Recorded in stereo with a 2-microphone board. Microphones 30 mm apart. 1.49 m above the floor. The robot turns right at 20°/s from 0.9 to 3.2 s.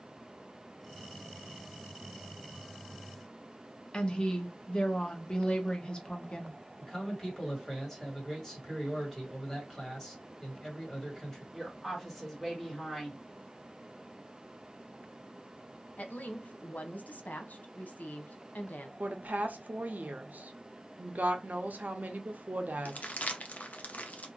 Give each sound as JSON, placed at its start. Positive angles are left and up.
{"t": 3.9, "sound": "a woman speaking", "side_deg": 35, "distance_m": 0.8}
{"t": 6.8, "sound": "a man speaking", "side_deg": 20, "distance_m": 1.7}
{"t": 11.5, "sound": "a woman speaking", "side_deg": 5, "distance_m": 1.5}
{"t": 16.0, "sound": "a woman speaking", "side_deg": 60, "distance_m": 0.7}
{"t": 19.0, "sound": "a woman speaking", "side_deg": -65, "distance_m": 0.6}
{"t": 22.9, "sound": "crumpling", "side_deg": 60, "distance_m": 0.6}